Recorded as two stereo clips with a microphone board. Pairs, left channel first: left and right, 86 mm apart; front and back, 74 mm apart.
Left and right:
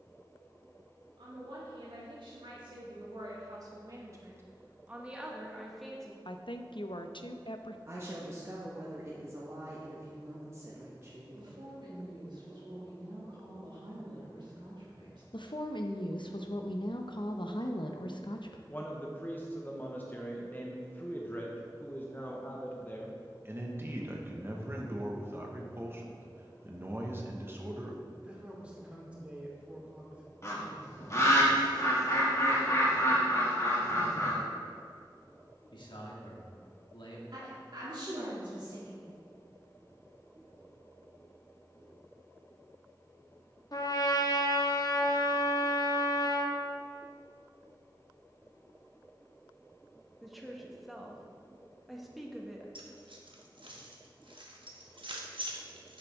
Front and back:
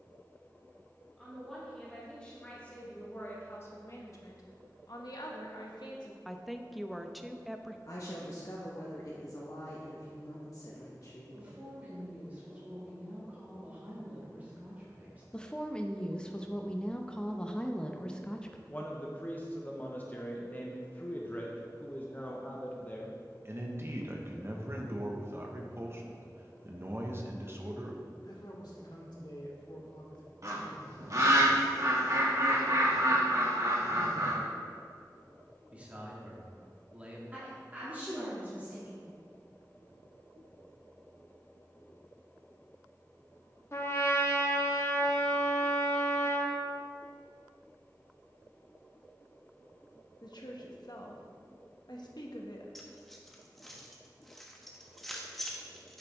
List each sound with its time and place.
1.2 s a woman speaking: 85° right, 2 m; by 6.2 s 5° left, 1.5 m
6.2 s a woman speaking: 90° left, 0.6 m
7.9 s a woman speaking: 35° right, 1.1 m
11.3 s a woman speaking: 110° right, 3 m
15.3 s a woman speaking: 75° left, 0.6 m
18.7 s a man speaking: 45° left, 0.9 m
23.4 s a man speaking: 140° right, 1.1 m
28.1 s a man speaking: 15° right, 2 m
30.4 s a bird: 140° left, 2 m
35.7 s a man speaking: 110° left, 1.7 m
37.3 s a woman speaking: 115° right, 2.5 m
43.7 s a trumpet: 50° left, 0.9 m
50.2 s a woman speaking: straight ahead, 1.1 m
52.8 s keys jangling: 85° right, 1.1 m